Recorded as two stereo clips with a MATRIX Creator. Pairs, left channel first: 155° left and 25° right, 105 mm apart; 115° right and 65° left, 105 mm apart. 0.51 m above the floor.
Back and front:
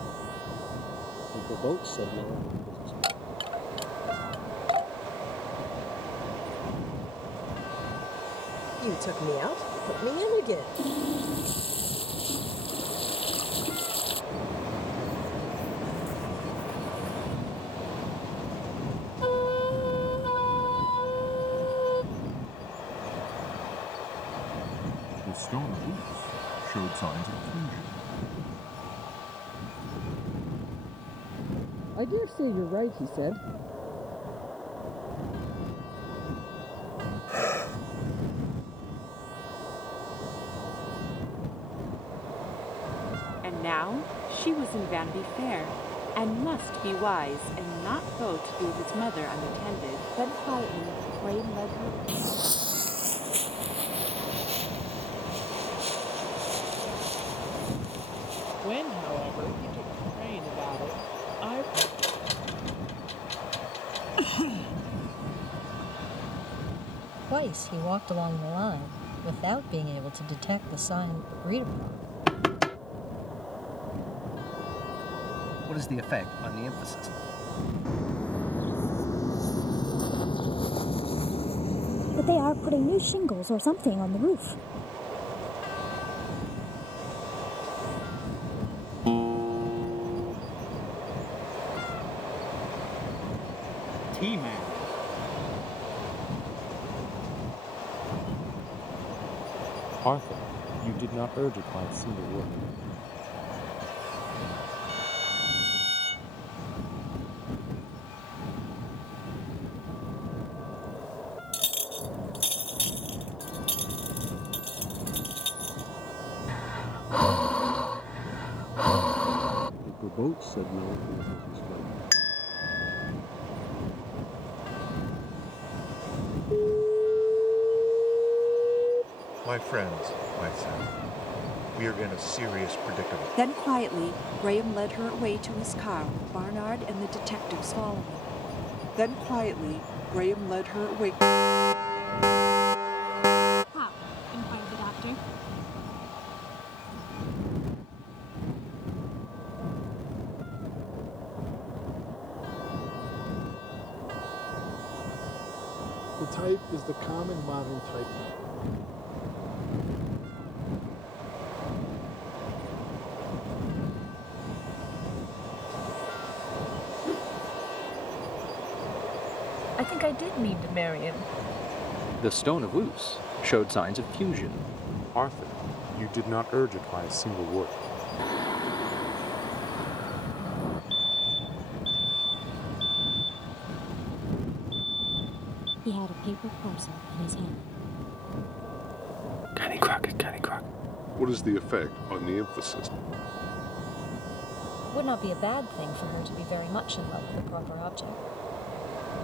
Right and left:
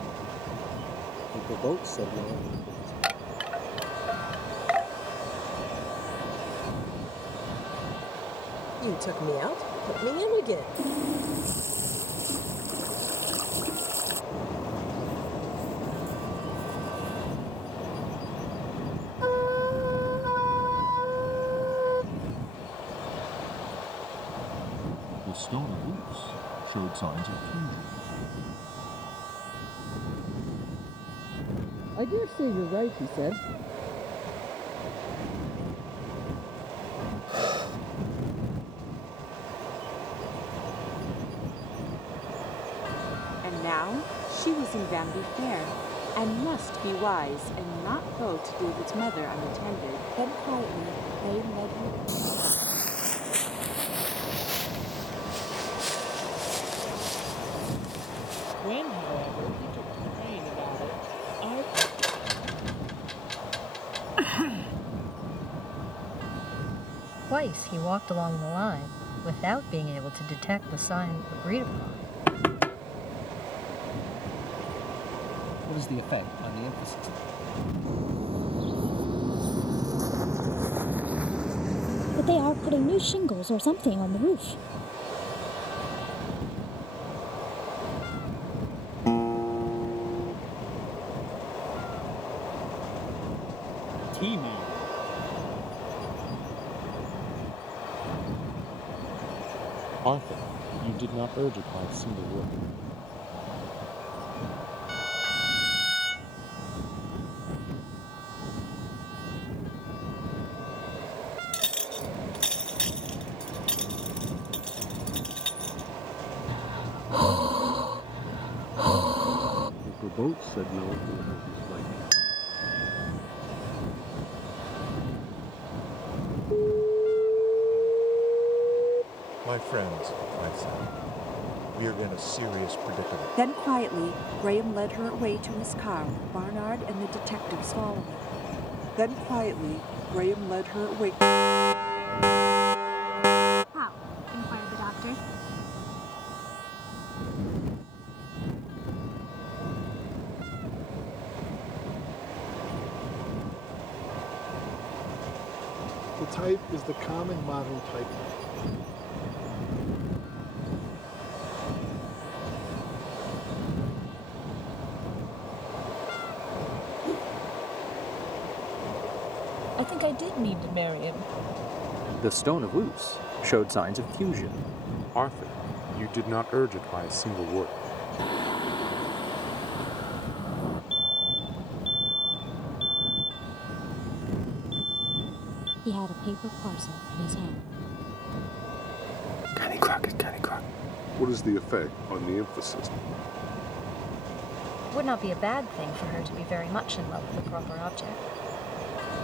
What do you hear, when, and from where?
1.3 s a man speaking: 175° right; by 2.9 s 170° right
3.0 s a chime: 10° right
8.8 s a woman speaking: 155° right
10.8 s a running tap: 130° left
14.3 s footsteps: 60° right; by 18.9 s 150° right
19.2 s a flute: 125° left
25.2 s a man speaking: 95° left
31.9 s a man speaking: 20° left
37.3 s breathing: 95° left
43.4 s a woman speaking: 140° right
50.2 s a woman speaking: 55° left
52.1 s footsteps: 95° right; by 58.5 s 20° right
58.6 s a woman speaking: 105° right
61.7 s a rattle: 165° left
64.2 s a cough: 140° left
67.3 s a woman speaking: 10° right
72.3 s knocking: 125° right
75.7 s a man speaking: 115° right
77.8 s footsteps: 75° left; by 83.2 s 165° left
82.2 s a woman speaking: 135° right
89.1 s a guitar: 50° right
94.1 s a man speaking: 125° right
100.0 s a man speaking: 90° left
104.9 s a violin: 20° right
111.5 s a clink: 165° left
116.5 s breathing: 80° left
119.8 s a man speaking: 170° left
122.1 s a bell: 95° left
126.5 s an alarm: 125° right
129.4 s a man speaking: 60° left
133.4 s a woman speaking: 65° left
139.0 s a woman speaking: 80° left
141.2 s a fire alarm: 15° left
143.7 s a woman speaking: 125° left
156.2 s a man speaking: 30° right
167.1 s a whoosh: 120° right
169.8 s a woman speaking: 85° left
172.2 s a man speaking: 85° left
175.2 s a man speaking: 160° right
178.2 s singing: 155° right
180.9 s a fire alarm: 150° left
185.8 s a woman speaking: 150° left
189.6 s whispering: 85° right
191.2 s a man speaking: 100° right
194.9 s a woman speaking: 165° left